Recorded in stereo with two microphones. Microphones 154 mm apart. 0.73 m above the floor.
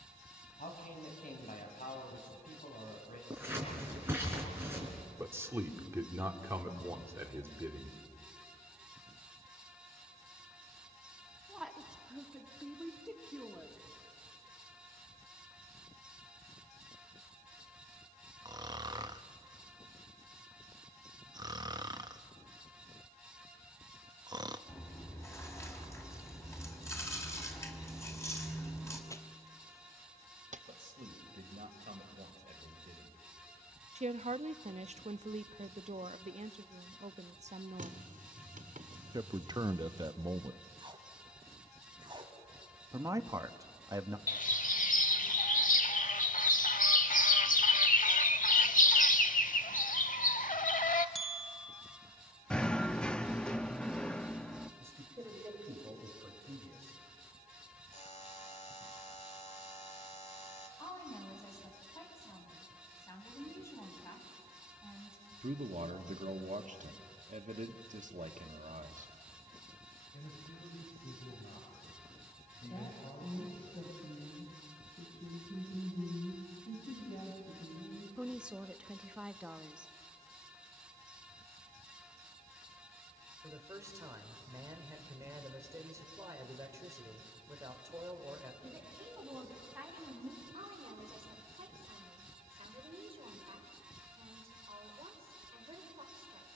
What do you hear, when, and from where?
0.6 s a man speaking: 60° left (ahead or behind), 4.5 m
3.3 s scissors: 15° right (ahead or behind), 5 m
5.2 s a man speaking: 15° right (ahead or behind), 2 m
11.5 s a woman speaking: 5° right (ahead or behind), 1.4 m
18.4 s snoring: 25° right (ahead or behind), 0.7 m
24.7 s chewing: 15° left (ahead or behind), 2.5 m
29.1 s footsteps: 20° left (ahead or behind), 0.8 m; by 30.6 s 55° right (ahead or behind), 1.2 m
30.7 s a man speaking: 55° right (ahead or behind), 3 m
34.0 s a woman speaking: 50° right (ahead or behind), 0.6 m
37.8 s a running tap: 55° right (ahead or behind), 1.5 m
39.1 s a man speaking: 25° right (ahead or behind), 0.6 m
40.8 s tape being pulled: 30° right (ahead or behind), 2 m
42.9 s a man speaking: 20° right (ahead or behind), 0.9 m
44.3 s a bird: 60° left (ahead or behind), 0.8 m
51.1 s a bell: centre (ahead or behind), 1.3 m
52.5 s knocking: 5° left (ahead or behind), 0.6 m
54.8 s a man speaking: 15° right (ahead or behind), 4 m
57.9 s a buzzer: 45° left (ahead or behind), 2 m
60.8 s a woman speaking: 20° left (ahead or behind), 5 m
65.4 s a man speaking: 55° right (ahead or behind), 1.2 m
70.1 s a man speaking: 70° left (ahead or behind), 4.5 m
72.7 s a woman speaking: 35° left (ahead or behind), 4 m
78.2 s a woman speaking: 5° right (ahead or behind), 0.8 m
83.4 s a man speaking: 20° right (ahead or behind), 3 m
88.6 s a woman speaking: 10° right (ahead or behind), 6 m
90.5 s a woman speaking: 40° right (ahead or behind), 3.5 m